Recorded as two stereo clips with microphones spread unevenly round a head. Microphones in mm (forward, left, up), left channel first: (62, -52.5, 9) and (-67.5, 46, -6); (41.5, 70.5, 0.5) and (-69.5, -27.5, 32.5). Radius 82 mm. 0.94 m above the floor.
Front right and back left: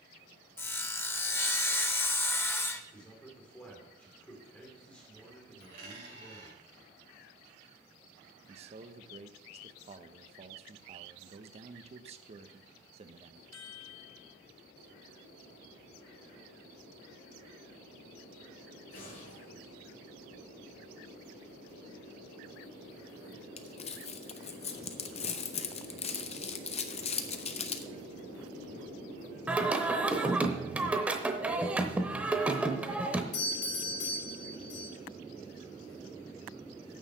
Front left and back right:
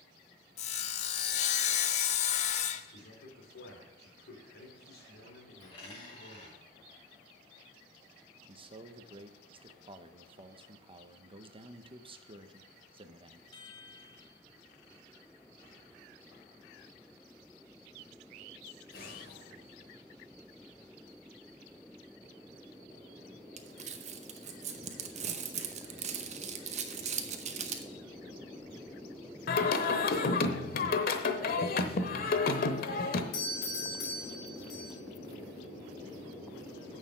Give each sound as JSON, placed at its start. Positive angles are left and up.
{"t": 0.6, "sound": "sawing", "azimuth_deg": 15, "distance_m": 0.6}
{"t": 2.9, "sound": "a man speaking", "azimuth_deg": 45, "distance_m": 2.5}
{"t": 5.6, "sound": "a dropped coin", "azimuth_deg": 105, "distance_m": 5.5}
{"t": 8.5, "sound": "a man speaking", "azimuth_deg": 165, "distance_m": 0.9}
{"t": 13.5, "sound": "a chime", "azimuth_deg": -25, "distance_m": 1.6}
{"t": 18.9, "sound": "an explosion", "azimuth_deg": 5, "distance_m": 2.0}
{"t": 23.6, "sound": "crumpling", "azimuth_deg": -90, "distance_m": 0.8}
{"t": 29.5, "sound": "singing", "azimuth_deg": 55, "distance_m": 0.8}
{"t": 33.3, "sound": "a doorbell", "azimuth_deg": 10, "distance_m": 5.0}